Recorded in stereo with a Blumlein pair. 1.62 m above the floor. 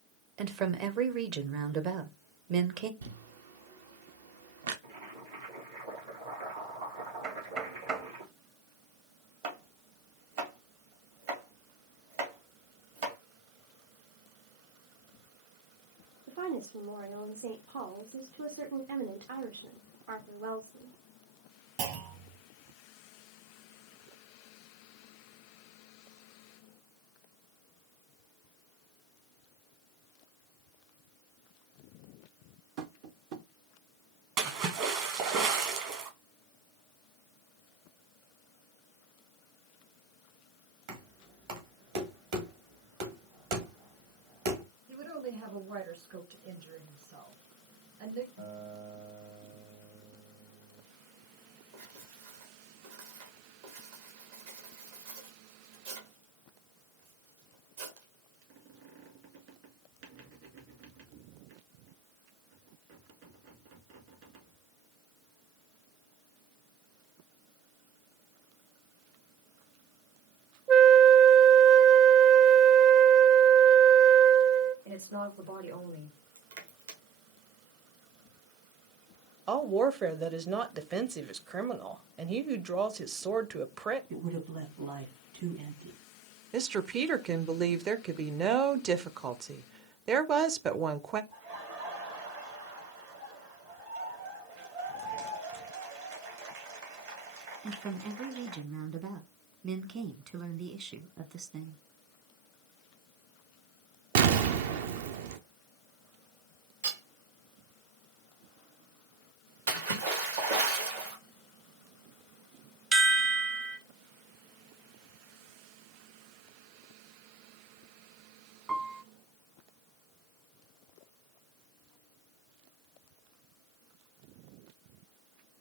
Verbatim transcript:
and from every region round about men came. The finest memorial in Saint Paul's is to a certain eminent Irishman, Arthur Wellesley. Have a wider scope to injure himself. And Nick... It's not of the body only. All warfare that is not defensive is criminal, and he who draws his sword to a prick... It would have left life too empty. Mister Peterkin believed there could be no difficulty. There was but one question. And from every region round about, men came to learn the issue of this thing.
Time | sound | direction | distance
0.4 | a woman speaking | 40° right | 0.8 m
3.0 | crumpling | 60° right | 0.8 m
4.8 | boiling | 70° right | 2.5 m
7.2 | knocking | 25° right | 0.8 m
9.4 | chopping | 60° right | 2 m
16.3 | a woman speaking | 55° right | 0.9 m
21.8 | a clunk | 45° right | 1.5 m
32.8 | tapping | 45° right | 0.6 m
34.4 | a splash | 40° right | 1.6 m
40.9 | knocking | 50° right | 1.7 m
44.9 | a woman speaking | 50° right | 3 m
48.4 | a guitar | 70° right | 3 m
51.7 | writing | 60° right | 1.6 m
58.4 | a squeak | 45° right | 2.5 m
70.7 | a flute | 40° right | 0.8 m
74.8 | a woman speaking | 65° right | 2.0 m
76.3 | crushing | 65° right | 1.9 m
79.5 | a woman speaking | 30° right | 0.7 m
84.1 | a man speaking | 50° right | 2.5 m
86.5 | a woman speaking | 30° right | 0.6 m
91.3 | laughter | 60° right | 3 m
97.6 | a woman speaking | 30° right | 1.2 m
104.2 | an explosion | 55° right | 0.6 m
106.8 | hammering | 70° right | 1.9 m
109.7 | a splash | 70° right | 2.5 m
112.9 | a chime | 25° right | 0.8 m
118.7 | a piano | 20° right | 0.9 m